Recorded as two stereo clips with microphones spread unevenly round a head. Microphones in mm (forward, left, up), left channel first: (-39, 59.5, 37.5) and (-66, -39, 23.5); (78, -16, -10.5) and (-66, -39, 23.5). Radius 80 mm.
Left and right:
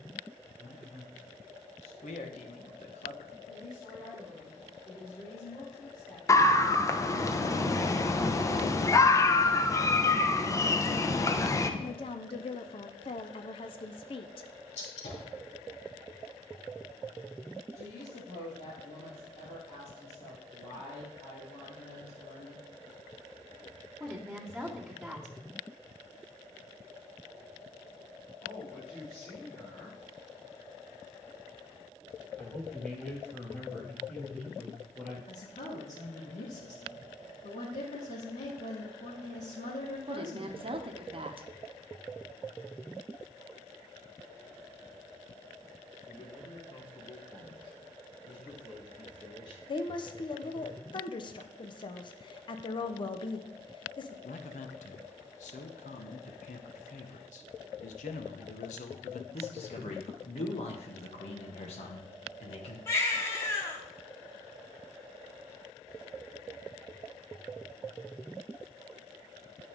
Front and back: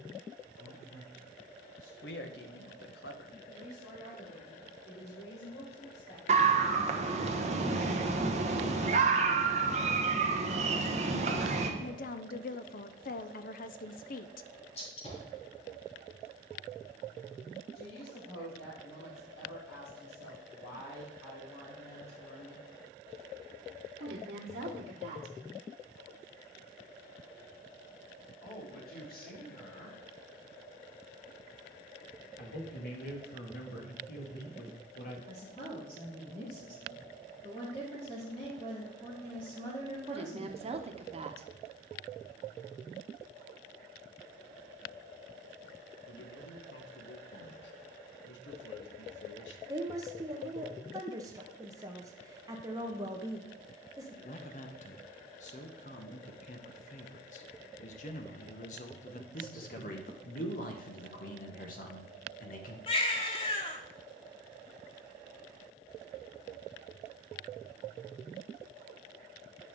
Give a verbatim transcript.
We are deeming a bit clever. We start out with him. It is reasonable to expect that he will Madame de Villefort fell at her husband's feet. Do you suppose that woman ever asked herself why I would want her to learn? What did Mademoiselle think of that? Oh, but you've seen her. I hope you may live to remember and feel deeply what I... I suppose under the new system, the one difference has to make whether the poor thing is smothered or... What does Mademoiselle think of that? They must be a little thunderstruck themselves at their own well-being. This lack of appetite, so common to pampered favorites, is generally the result of a... This discovery put new life into the queen and her son, and they can...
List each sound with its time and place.
0.6 s a man speaking: 20° right, 5 m
2.0 s a man speaking: 30° left, 1.0 m
3.5 s a woman speaking: 10° left, 3.5 m
6.3 s a scream: 135° left, 1.1 m
11.8 s a woman speaking: 25° left, 0.5 m
14.8 s a gunshot: 65° left, 3 m
17.8 s a woman speaking: 15° left, 3.5 m
24.0 s a woman speaking: 160° left, 2 m
28.4 s a man speaking: 10° right, 3.5 m
32.4 s a man speaking: 10° right, 1.8 m
35.3 s a woman speaking: 75° left, 2.5 m
40.1 s a woman speaking: 120° right, 0.9 m
46.1 s a man speaking: 15° left, 1.1 m
49.7 s a woman speaking: 115° left, 1.0 m
54.2 s a man speaking: 60° left, 0.8 m
59.3 s a man speaking: 35° left, 1.4 m
62.9 s a baby crying: 60° left, 0.9 m